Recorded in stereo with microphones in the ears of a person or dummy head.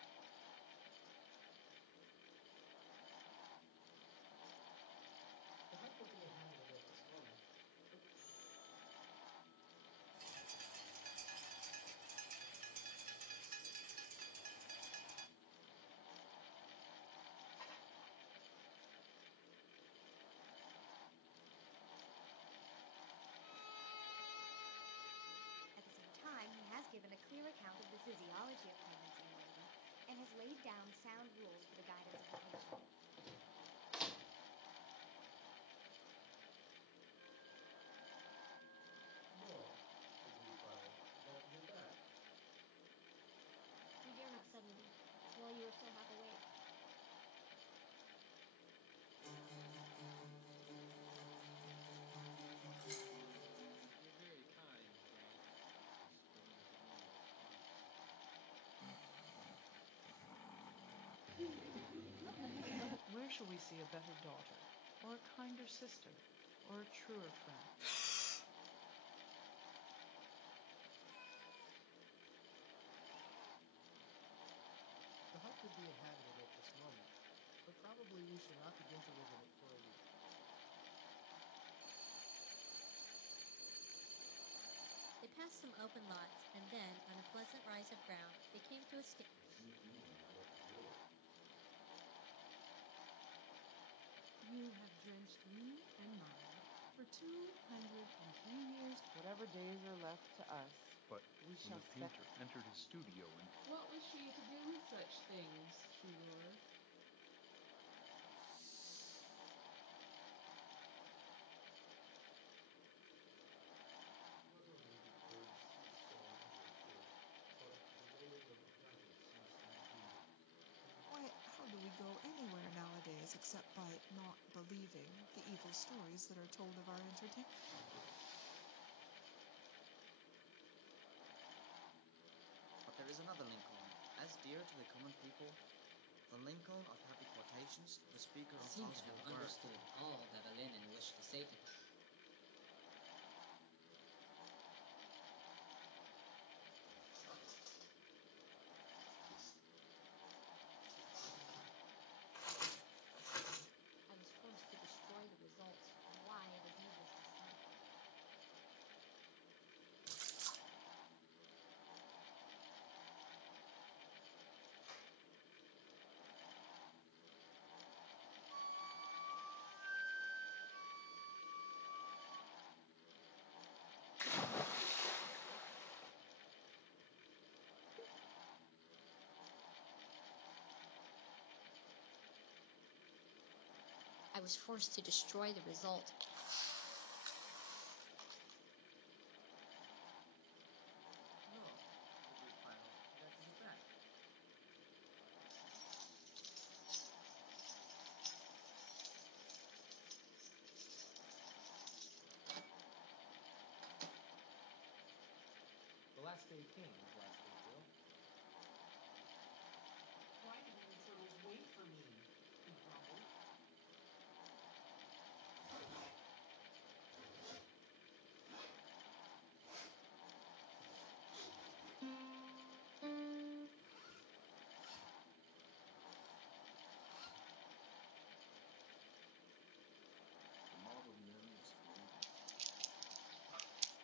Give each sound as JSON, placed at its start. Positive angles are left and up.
{"t": 5.7, "sound": "a man speaking", "side_deg": 70, "distance_m": 6.5}
{"t": 8.2, "sound": "a bell", "side_deg": 50, "distance_m": 4.5}
{"t": 10.2, "sound": "a bird", "side_deg": -45, "distance_m": 0.6}
{"t": 17.6, "sound": "dishes clattering", "side_deg": 20, "distance_m": 8.0}
{"t": 23.4, "sound": "a violin", "side_deg": 85, "distance_m": 5.5}
{"t": 25.8, "sound": "a woman speaking", "side_deg": -50, "distance_m": 0.8}
{"t": 32.1, "sound": "knocking", "side_deg": -5, "distance_m": 0.9}
{"t": 37.2, "sound": "a flute", "side_deg": -60, "distance_m": 3.0}
{"t": 39.3, "sound": "a man speaking", "side_deg": -25, "distance_m": 7.0}
{"t": 44.0, "sound": "a woman speaking", "side_deg": -10, "distance_m": 1.7}
{"t": 49.2, "sound": "a guitar", "side_deg": 10, "distance_m": 6.5}
{"t": 54.0, "sound": "a man speaking", "side_deg": -10, "distance_m": 2.0}
{"t": 58.8, "sound": "snoring", "side_deg": 20, "distance_m": 0.9}
{"t": 61.3, "sound": "laughter", "side_deg": -10, "distance_m": 0.5}
{"t": 63.1, "sound": "a woman speaking", "side_deg": 5, "distance_m": 0.9}
{"t": 67.8, "sound": "breathing", "side_deg": 55, "distance_m": 1.4}
{"t": 71.0, "sound": "a cat meowing", "side_deg": 50, "distance_m": 4.0}
{"t": 75.3, "sound": "a man speaking", "side_deg": 75, "distance_m": 1.2}
{"t": 81.8, "sound": "a bell", "side_deg": -5, "distance_m": 1.1}
{"t": 85.2, "sound": "a woman speaking", "side_deg": -55, "distance_m": 0.6}
{"t": 89.3, "sound": "a man speaking", "side_deg": -30, "distance_m": 9.5}
{"t": 94.4, "sound": "a woman speaking", "side_deg": -65, "distance_m": 0.6}
{"t": 99.1, "sound": "a woman speaking", "side_deg": -20, "distance_m": 0.5}
{"t": 101.1, "sound": "a man speaking", "side_deg": 5, "distance_m": 0.6}
{"t": 103.7, "sound": "a woman speaking", "side_deg": -60, "distance_m": 1.1}
{"t": 108.3, "sound": "a hiss", "side_deg": -20, "distance_m": 8.5}
{"t": 114.5, "sound": "a man speaking", "side_deg": -40, "distance_m": 5.5}
{"t": 121.1, "sound": "a woman speaking", "side_deg": 80, "distance_m": 0.5}
{"t": 127.5, "sound": "a splash", "side_deg": 35, "distance_m": 7.5}
{"t": 132.9, "sound": "a man speaking", "side_deg": -65, "distance_m": 0.7}
{"t": 138.6, "sound": "a man speaking", "side_deg": -65, "distance_m": 2.5}
{"t": 141.7, "sound": "a clink", "side_deg": -35, "distance_m": 4.0}
{"t": 146.9, "sound": "a squeak", "side_deg": 80, "distance_m": 5.5}
{"t": 152.3, "sound": "scissors", "side_deg": 20, "distance_m": 3.0}
{"t": 154.1, "sound": "a woman speaking", "side_deg": 70, "distance_m": 0.8}
{"t": 160.1, "sound": "a splash", "side_deg": -80, "distance_m": 0.5}
{"t": 164.9, "sound": "a clap", "side_deg": 50, "distance_m": 7.5}
{"t": 168.5, "sound": "a flute", "side_deg": -70, "distance_m": 4.5}
{"t": 174.2, "sound": "a splash", "side_deg": 10, "distance_m": 0.8}
{"t": 178.0, "sound": "a cowbell", "side_deg": 15, "distance_m": 1.7}
{"t": 184.3, "sound": "a woman speaking", "side_deg": 70, "distance_m": 0.7}
{"t": 186.2, "sound": "a camera shutter", "side_deg": -20, "distance_m": 4.0}
{"t": 191.5, "sound": "a man speaking", "side_deg": -75, "distance_m": 1.8}
{"t": 195.5, "sound": "keys jangling", "side_deg": 5, "distance_m": 1.6}
{"t": 202.3, "sound": "a microwave", "side_deg": -45, "distance_m": 0.8}
{"t": 206.2, "sound": "a man speaking", "side_deg": 35, "distance_m": 1.6}
{"t": 210.4, "sound": "a woman speaking", "side_deg": 40, "distance_m": 5.0}
{"t": 215.4, "sound": "a zipper", "side_deg": -25, "distance_m": 9.5}
{"t": 222.0, "sound": "a piano", "side_deg": -25, "distance_m": 3.0}
{"t": 223.8, "sound": "a zipper", "side_deg": 45, "distance_m": 7.5}
{"t": 230.7, "sound": "a man speaking", "side_deg": 30, "distance_m": 2.0}
{"t": 232.2, "sound": "a rattle", "side_deg": -35, "distance_m": 0.9}